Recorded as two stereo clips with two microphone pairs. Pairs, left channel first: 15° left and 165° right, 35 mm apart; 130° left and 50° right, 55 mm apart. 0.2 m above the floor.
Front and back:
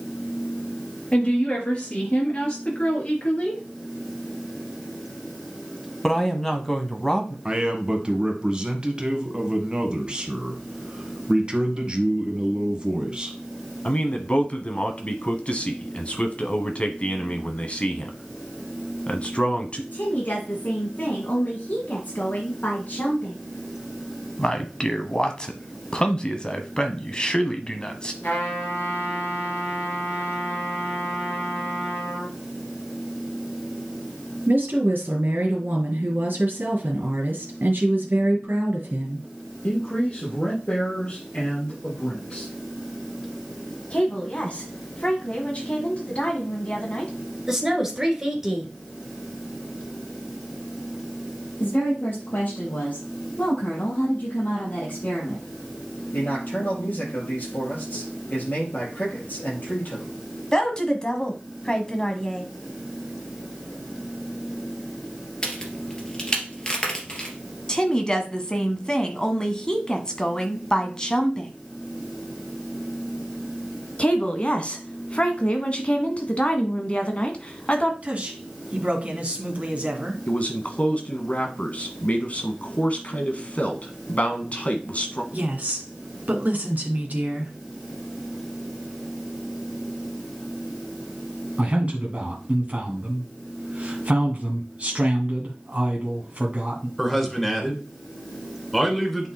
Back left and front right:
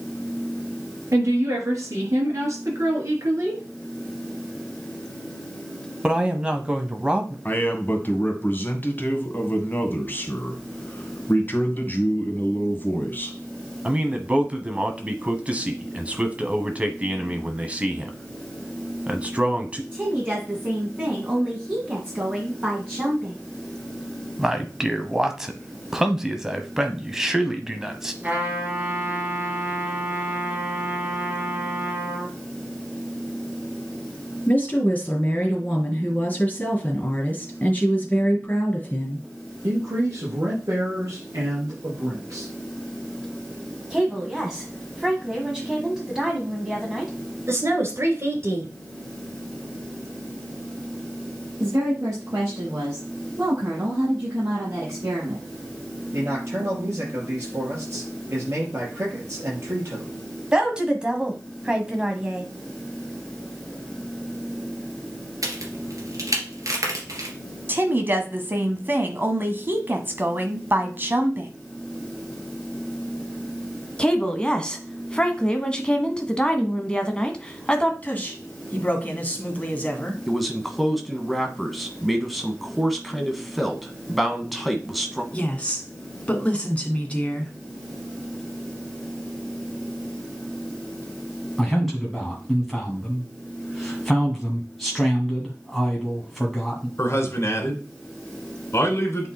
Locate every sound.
1.1 s a woman speaking: 35° right, 4 m
6.0 s a woman speaking: 35° right, 1.1 m
7.5 s a man speaking: 155° left, 1.6 m
13.8 s a man speaking: straight ahead, 1.2 m
19.9 s a woman speaking: straight ahead, 2 m
24.4 s a man speaking: 15° left, 1.0 m
28.2 s a trumpet: 5° left, 4 m
34.5 s a woman speaking: 170° right, 2.5 m
39.6 s a man speaking: 25° right, 4 m
43.9 s a woman speaking: 20° left, 1.6 m
47.5 s a woman speaking: 85° right, 2.5 m
51.6 s a woman speaking: 25° right, 5.5 m
56.1 s a man speaking: 15° right, 5 m
60.5 s a woman speaking: 5° right, 1.4 m
65.4 s a crack: 45° right, 2.5 m
67.7 s a woman speaking: 40° right, 1.3 m
74.0 s a woman speaking: 60° left, 1.4 m
78.0 s a man speaking: 175° left, 2 m
80.3 s a man speaking: 35° left, 1.3 m
85.3 s a woman speaking: 170° right, 2 m
91.6 s a man speaking: 145° right, 1.6 m
97.0 s a man speaking: 105° left, 2.0 m